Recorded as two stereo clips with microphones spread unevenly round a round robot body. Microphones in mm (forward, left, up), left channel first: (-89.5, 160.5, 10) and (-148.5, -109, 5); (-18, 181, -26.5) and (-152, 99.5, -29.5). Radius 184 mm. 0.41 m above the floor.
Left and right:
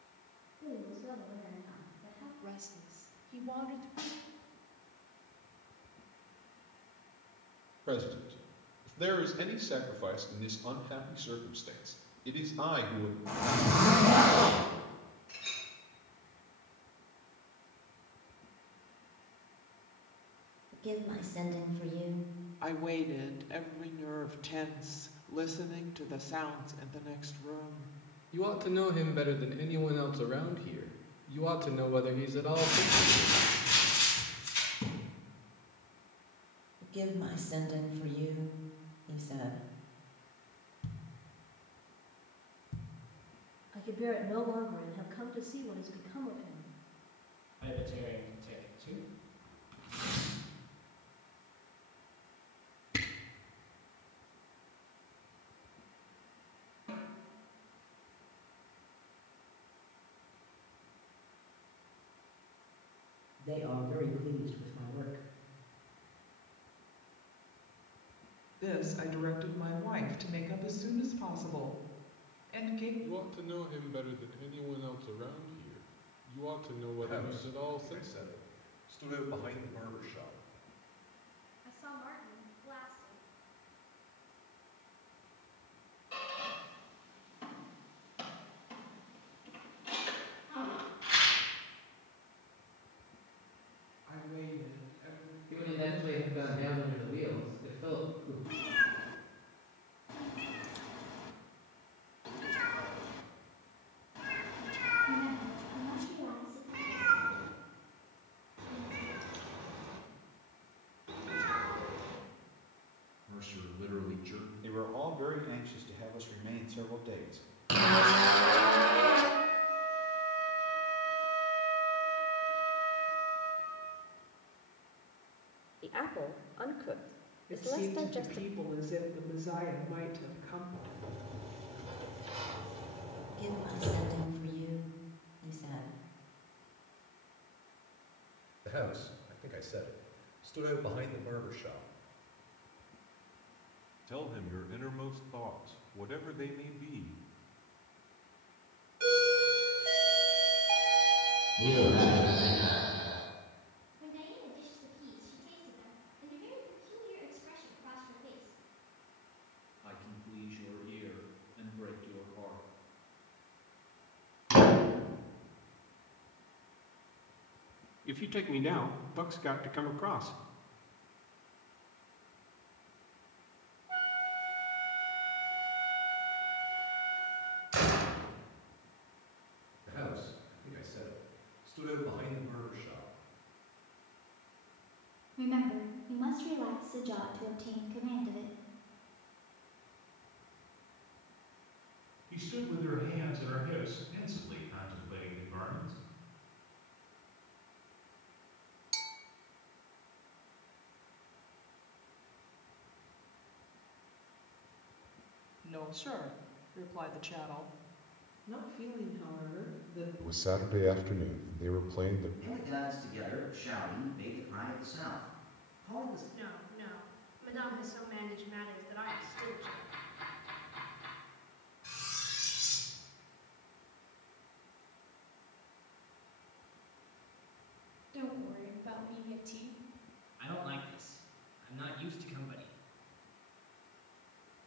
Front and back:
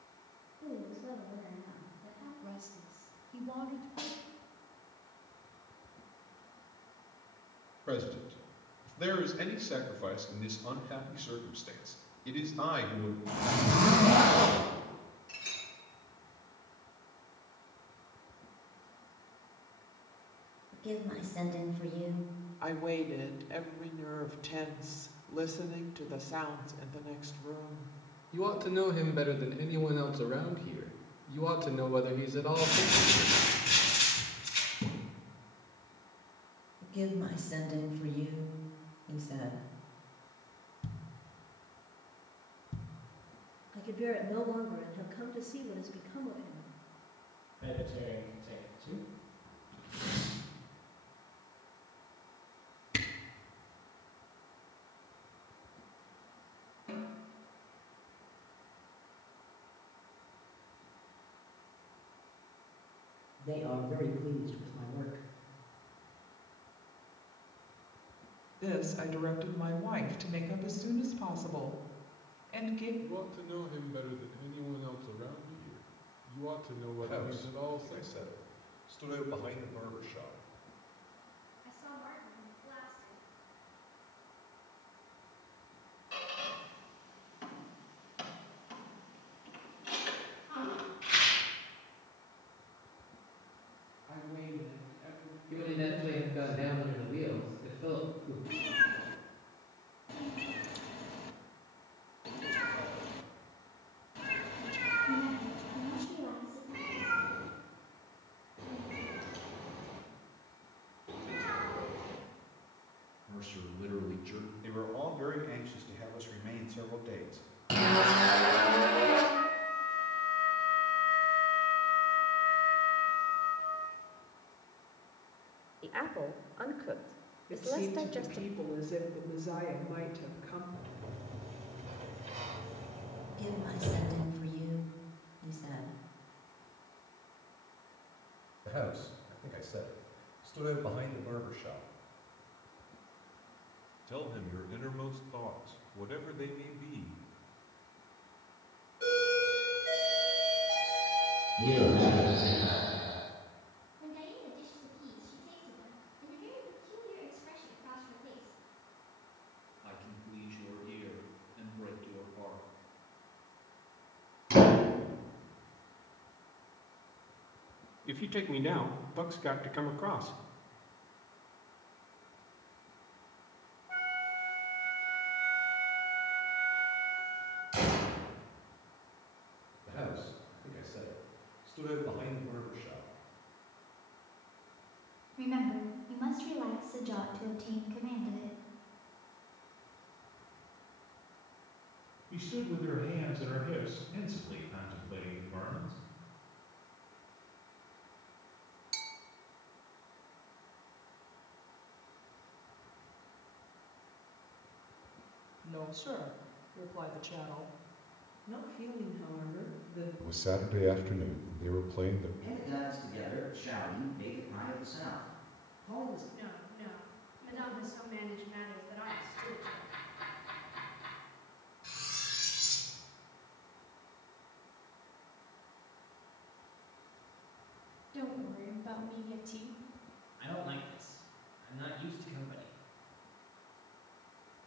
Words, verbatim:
对，我觉得我会很想 Restless. He wanted President, if there is any sacrifice in this unhappy circumstance, it is I who would. Forgive my sending for you. I waited, every nerve tense, listening to the sounds in the next room. You ought to know him better than anyone else around here. You ought to know whether he's at all interested. Forgive my sending for you, he said. I could bear it no longer and have come to see what has become of him. Presbyterian can take it too. They are very pleased with my work. This I directed my wife to make up as soon as possible. And give You ought to know him better than anyone else around here. You ought to know whether he's at all sensitive. Stood out behind the barber shop. I saw Martin blasting. I waited. He would inevitably have gone down under the wheels if Philip. Mercer literally jerked. They were all very anxious to have us remain several days. The apple, uncooked, is it less seemed digestible. To people as if the Messiah might have come. Give my sending for you, he said. The house, I think I said it, stood out behind the barber shop. Tell him your innermost thoughts, whatever they may be. You have When Diana dished the peas, she tasted them, and a very peculiar expression crossed her face. I can please your ear and break your heart. If you take me now, Buck's got to come across. The house, I think I said it, stood out behind the barber shop. Remember, you must relax the jaw to obtain command of it. He stood with her hands at her hips, pensively contemplating the garments. No, sir, replied the chattel. Not feeling, however, that it was Saturday afternoon, and they were playing the and the gods together, shouting, bake it high of the south. Paul was No, no. Madame has so managed matters that I am stewardship. Don't worry about me, Yetti. I don't like this. I'm not used to company.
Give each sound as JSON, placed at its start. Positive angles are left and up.
{"t": 0.6, "sound": "a woman speaking", "azimuth_deg": -5, "distance_m": 4.5}
{"t": 2.4, "sound": "a woman speaking", "azimuth_deg": -105, "distance_m": 1.3}
{"t": 4.0, "sound": "a snare drum", "azimuth_deg": 60, "distance_m": 1.4}
{"t": 7.9, "sound": "a man speaking", "azimuth_deg": -45, "distance_m": 0.9}
{"t": 13.2, "sound": "a zipper", "azimuth_deg": -5, "distance_m": 3.0}
{"t": 15.3, "sound": "a clink", "azimuth_deg": 5, "distance_m": 3.0}
{"t": 20.7, "sound": "a woman speaking", "azimuth_deg": -50, "distance_m": 1.1}
{"t": 22.6, "sound": "a woman speaking", "azimuth_deg": 65, "distance_m": 0.8}
{"t": 28.3, "sound": "a man speaking", "azimuth_deg": 90, "distance_m": 1.3}
{"t": 32.5, "sound": "crumpling", "azimuth_deg": 25, "distance_m": 4.0}
{"t": 36.8, "sound": "a woman speaking", "azimuth_deg": -45, "distance_m": 1.3}
{"t": 40.8, "sound": "a thud", "azimuth_deg": 85, "distance_m": 1.1}
{"t": 43.7, "sound": "a woman speaking", "azimuth_deg": -15, "distance_m": 2.0}
{"t": 47.6, "sound": "tearing paper", "azimuth_deg": -85, "distance_m": 3.0}
{"t": 52.9, "sound": "a camera shutter", "azimuth_deg": 0, "distance_m": 0.7}
{"t": 56.9, "sound": "a snare drum", "azimuth_deg": -25, "distance_m": 4.0}
{"t": 63.4, "sound": "a man speaking", "azimuth_deg": -35, "distance_m": 4.0}
{"t": 68.6, "sound": "a woman speaking", "azimuth_deg": 70, "distance_m": 2.0}
{"t": 73.0, "sound": "a man speaking", "azimuth_deg": -135, "distance_m": 1.1}
{"t": 77.0, "sound": "a man speaking", "azimuth_deg": 45, "distance_m": 1.8}
{"t": 81.6, "sound": "a woman speaking", "azimuth_deg": 0, "distance_m": 4.5}
{"t": 86.1, "sound": "a squeak", "azimuth_deg": 0, "distance_m": 1.6}
{"t": 91.0, "sound": "a rattle", "azimuth_deg": -25, "distance_m": 2.5}
{"t": 94.1, "sound": "a woman speaking", "azimuth_deg": -65, "distance_m": 4.0}
{"t": 95.5, "sound": "a man speaking", "azimuth_deg": -25, "distance_m": 4.0}
{"t": 98.5, "sound": "a cat meowing", "azimuth_deg": 55, "distance_m": 1.0}
{"t": 105.1, "sound": "a woman speaking", "azimuth_deg": -30, "distance_m": 3.0}
{"t": 106.7, "sound": "a cat meowing", "azimuth_deg": -75, "distance_m": 1.8}
{"t": 113.3, "sound": "a man speaking", "azimuth_deg": -40, "distance_m": 3.5}
{"t": 114.6, "sound": "a man speaking", "azimuth_deg": -50, "distance_m": 0.9}
{"t": 117.7, "sound": "a zipper", "azimuth_deg": -95, "distance_m": 2.0}
{"t": 119.3, "sound": "a flute", "azimuth_deg": -90, "distance_m": 0.8}
{"t": 125.8, "sound": "a woman speaking", "azimuth_deg": 135, "distance_m": 0.9}
{"t": 127.5, "sound": "a woman speaking", "azimuth_deg": -35, "distance_m": 2.5}
{"t": 130.7, "sound": "a sliding door", "azimuth_deg": -165, "distance_m": 0.7}
{"t": 133.3, "sound": "a woman speaking", "azimuth_deg": 45, "distance_m": 2.5}
{"t": 138.7, "sound": "a man speaking", "azimuth_deg": -105, "distance_m": 1.4}
{"t": 144.1, "sound": "a man speaking", "azimuth_deg": 20, "distance_m": 0.8}
{"t": 149.0, "sound": "a doorbell", "azimuth_deg": -90, "distance_m": 4.0}
{"t": 154.0, "sound": "a woman speaking", "azimuth_deg": -35, "distance_m": 2.0}
{"t": 159.8, "sound": "a man speaking", "azimuth_deg": 0, "distance_m": 4.5}
{"t": 164.5, "sound": "a door slam", "azimuth_deg": -100, "distance_m": 2.5}
{"t": 168.1, "sound": "a man speaking", "azimuth_deg": 85, "distance_m": 0.8}
{"t": 173.9, "sound": "a flute", "azimuth_deg": -30, "distance_m": 1.0}
{"t": 177.7, "sound": "a gunshot", "azimuth_deg": -115, "distance_m": 1.2}
{"t": 179.9, "sound": "a man speaking", "azimuth_deg": -70, "distance_m": 4.5}
{"t": 185.4, "sound": "a woman speaking", "azimuth_deg": -60, "distance_m": 1.4}
{"t": 192.3, "sound": "a man speaking", "azimuth_deg": -70, "distance_m": 3.5}
{"t": 198.9, "sound": "a bell", "azimuth_deg": -160, "distance_m": 0.7}
{"t": 205.6, "sound": "a woman speaking", "azimuth_deg": 175, "distance_m": 1.2}
{"t": 208.5, "sound": "a woman speaking", "azimuth_deg": -15, "distance_m": 4.0}
{"t": 210.2, "sound": "a man speaking", "azimuth_deg": -165, "distance_m": 0.9}
{"t": 212.4, "sound": "a man speaking", "azimuth_deg": -85, "distance_m": 4.0}
{"t": 216.3, "sound": "a woman speaking", "azimuth_deg": -85, "distance_m": 2.5}
{"t": 219.1, "sound": "ticking", "azimuth_deg": -50, "distance_m": 4.5}
{"t": 221.8, "sound": "cutlery clinking", "azimuth_deg": 25, "distance_m": 3.0}
{"t": 228.1, "sound": "a woman speaking", "azimuth_deg": -50, "distance_m": 2.5}
{"t": 230.4, "sound": "a man speaking", "azimuth_deg": -85, "distance_m": 4.0}